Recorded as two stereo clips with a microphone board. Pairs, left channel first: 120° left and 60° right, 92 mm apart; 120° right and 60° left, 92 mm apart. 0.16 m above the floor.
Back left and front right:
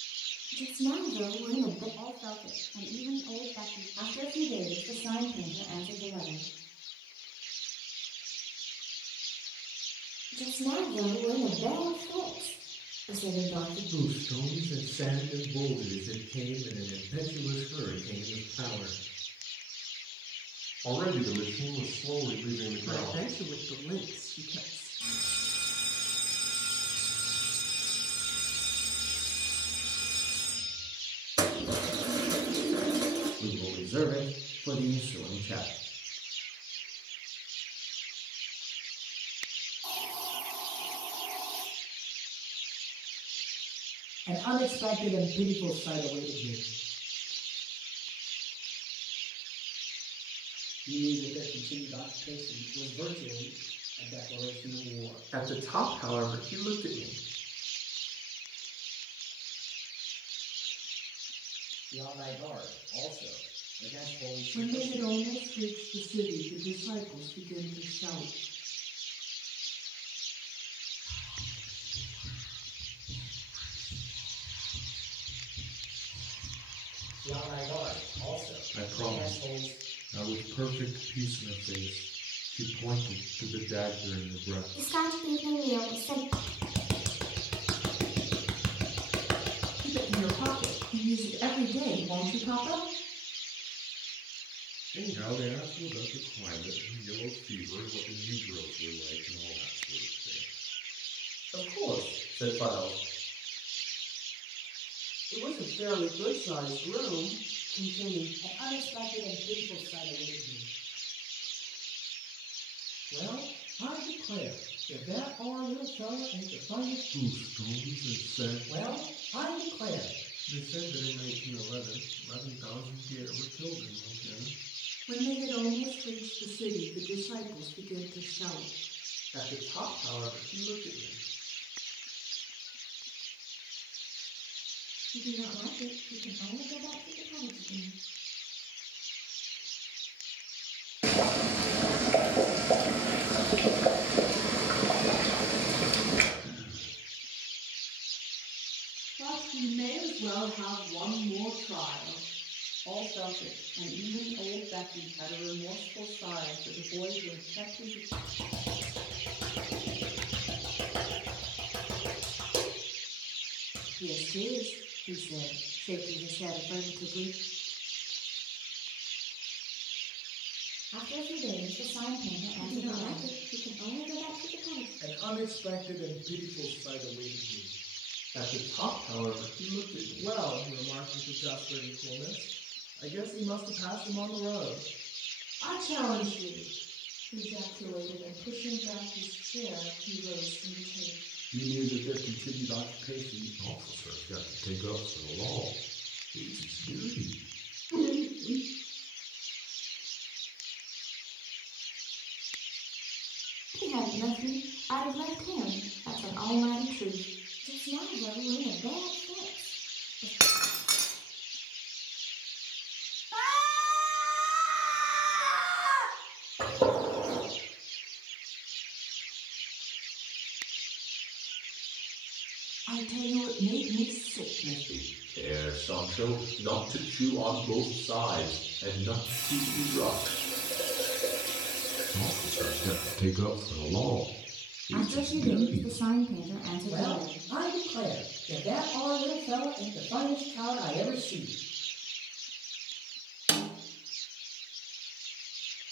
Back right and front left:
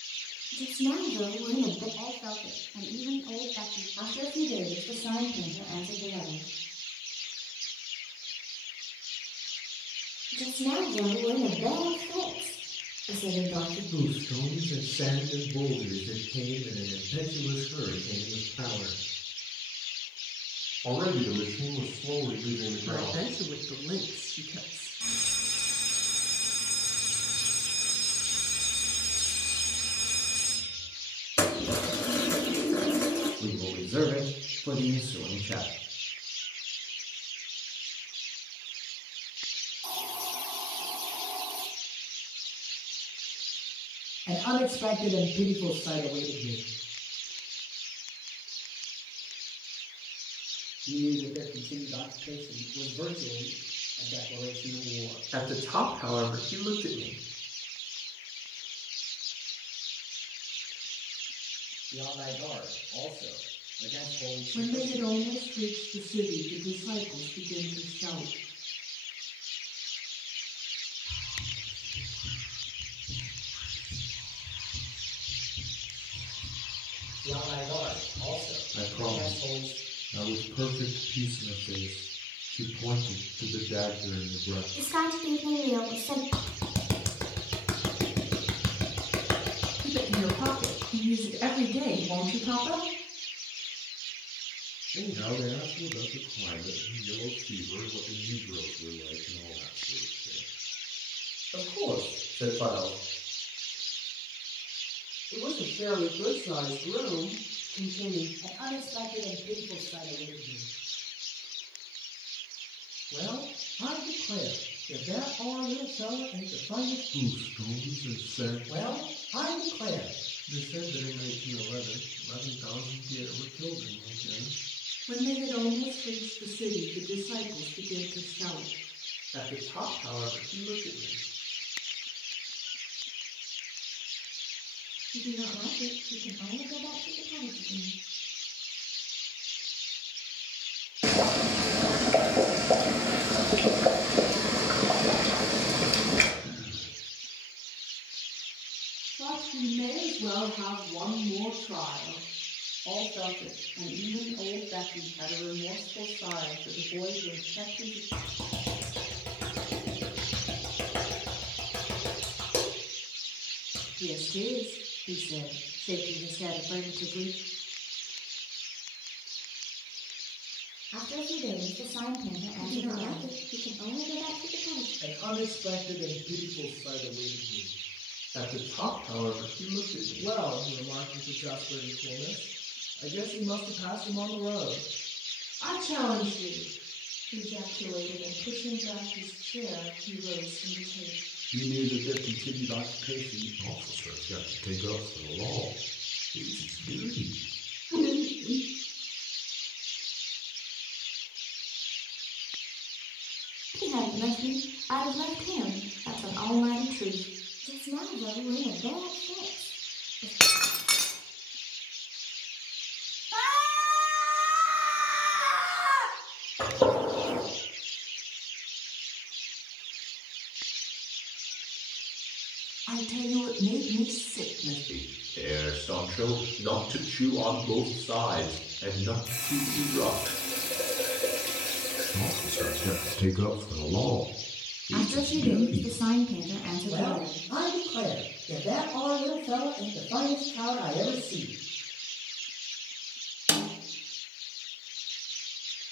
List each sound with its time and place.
0.5 s a woman speaking: 80° right, 1.7 m; by 1.9 s 100° right, 1.2 m
2.0 s a woman speaking: 10° right, 1.3 m
4.0 s a woman speaking: 85° right, 3 m
10.3 s a woman speaking: 45° right, 3.5 m
13.9 s a man speaking: 100° right, 2 m
20.8 s a man speaking: 55° left, 1.9 m
22.9 s a woman speaking: 90° left, 1.8 m
25.0 s a bell: 25° right, 2 m
31.4 s keys jangling: 75° right, 1.0 m
33.4 s a man speaking: 5° right, 1.5 m
39.8 s a hiss: 20° left, 2 m
44.3 s a man speaking: 80° right, 1.1 m
50.9 s a man speaking: straight ahead, 3 m
55.3 s a man speaking: 5° left, 1.6 m
61.9 s a man speaking: 10° left, 3.5 m
64.5 s a woman speaking: 30° right, 1.4 m
71.0 s whispering: 110° right, 3.5 m
77.2 s a man speaking: straight ahead, 3.5 m
78.7 s a man speaking: 130° right, 2.5 m
84.8 s a woman speaking: 100° left, 1.1 m
86.3 s a clap: 140° right, 1.0 m
89.8 s a woman speaking: 10° right, 2.5 m
94.9 s a man speaking: 130° right, 1.8 m
101.5 s a man speaking: 60° left, 1.9 m
105.3 s a woman speaking: 105° right, 4 m
108.4 s a man speaking: 35° left, 1.6 m
113.1 s a man speaking: 35° right, 1.7 m
117.1 s a man speaking: 20° right, 1.6 m
118.7 s a man speaking: 65° right, 4 m
120.5 s a man speaking: 120° right, 2 m
125.1 s a woman speaking: 20° left, 1.8 m
129.3 s a man speaking: 5° right, 2.0 m
135.1 s a woman speaking: 65° right, 1.8 m
141.0 s boiling: 5° left, 1.3 m
146.4 s throat clearing: 110° right, 2.0 m
149.2 s a woman speaking: 20° left, 3 m
152.8 s a woman speaking: 85° right, 2.5 m
158.1 s a clap: 55° right, 2.5 m
164.0 s a woman speaking: 10° left, 1.2 m
170.9 s a woman speaking: 55° right, 3 m
172.6 s a woman speaking: straight ahead, 2.5 m
175.0 s a man speaking: 25° left, 1.7 m
178.3 s a man speaking: 45° right, 2 m
180.2 s a woman speaking: 135° right, 2 m
185.6 s a woman speaking: 40° right, 3 m
191.5 s a man speaking: 40° right, 1.6 m
193.6 s a man speaking: 55° left, 1.4 m
197.9 s laughter: 65° left, 1.4 m
203.7 s a woman speaking: 65° left, 1.3 m
207.6 s a woman speaking: 40° right, 1.6 m
210.4 s breaking glass: 35° right, 1.0 m
213.3 s a shout: 15° left, 1.1 m
216.6 s a gunshot: 60° right, 2.5 m
222.9 s a woman speaking: 15° right, 1.0 m
224.9 s a man speaking: 35° right, 2.5 m
229.2 s a running tap: 15° right, 2 m
232.1 s a man speaking: 110° right, 1.1 m
234.9 s a woman speaking: 25° right, 1.4 m
236.9 s a man speaking: 85° right, 3.5 m
243.5 s a snare drum: 5° left, 0.9 m